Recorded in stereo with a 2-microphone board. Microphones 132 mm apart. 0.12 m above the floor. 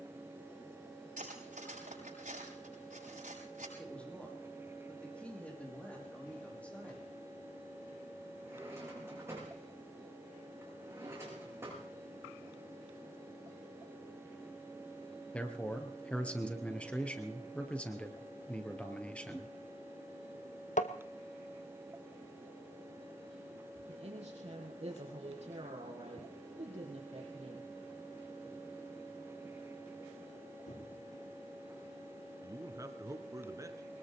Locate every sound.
1.2 s cutlery clinking: 85° right, 7 m
3.8 s a woman speaking: 10° left (ahead or behind), 5.5 m
8.4 s a drawer: 20° right (ahead or behind), 6.5 m
15.3 s a man speaking: 10° left (ahead or behind), 2 m
20.8 s tapping: 75° left (ahead or behind), 1.0 m
23.9 s a woman speaking: 55° right (ahead or behind), 3.5 m
30.7 s a squeak: 80° left, 8.5 m
32.4 s a man speaking: 25° right (ahead or behind), 1.3 m